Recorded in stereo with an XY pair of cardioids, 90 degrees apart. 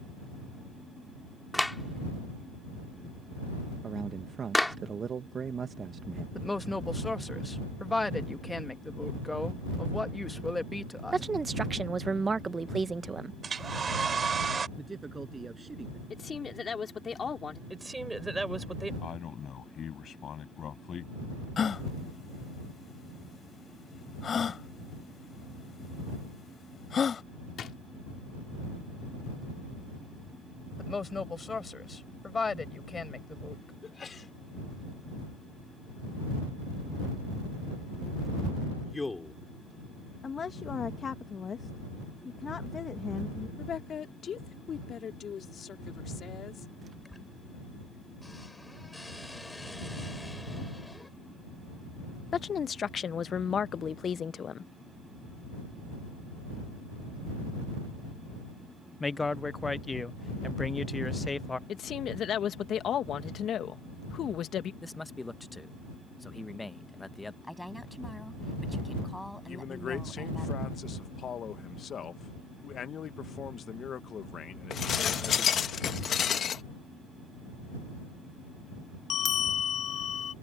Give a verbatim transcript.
Around in front stood a little gray-mustached man. But most noble sorceress, provided you can make the boat go, of what use will it be to us? Such an instruction was remarkably pleasing to him. The difficulty of shooting them. It seemed that that was what they all wanted. It seemed that that was what they... I don't know, he responded gruffly. But most noble sorceress, provided you can make the boat go. Yo. Unless you are a capitalist, you cannot visit him. Rebecca, do you think we'd better do as the circular says? Such an instruction was remarkably pleasing to him. May God requite you and bring you to your safe heart. It seemed that that was what they all wanted to know. Who was W? This must be looked to. So he remained and let the other... I dine out tomorrow, but you can call and Even let the great Saint Francis of Paulo himself, who annually performs the miracle of rain and is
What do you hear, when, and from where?
1.5 s a clap: 10° left
3.8 s a man speaking: 50° right
6.3 s a woman speaking: 15° left
11.1 s a woman speaking: 35° right
13.4 s a hair dryer: 45° right
14.8 s a man speaking: 30° right
16.1 s a woman speaking: 40° left
17.7 s a woman speaking: 20° right
19.0 s a man speaking: 60° left
21.6 s a gasp: 50° left
27.6 s a drawer: 65° left
30.8 s a woman speaking: 30° left
33.8 s a sneeze: 40° left
38.8 s a man speaking: 20° left
40.2 s a woman speaking: 45° left
43.6 s a woman speaking: 60° left
47.0 s a squeak: 15° left
52.3 s a woman speaking: 50° left
59.0 s a man speaking: 20° left
61.7 s a woman speaking: 70° left
64.8 s a man speaking: 15° left
67.4 s a woman speaking: 5° left
69.5 s a man speaking: 60° left
74.7 s dishes clattering: 65° left
79.1 s a bell: 65° left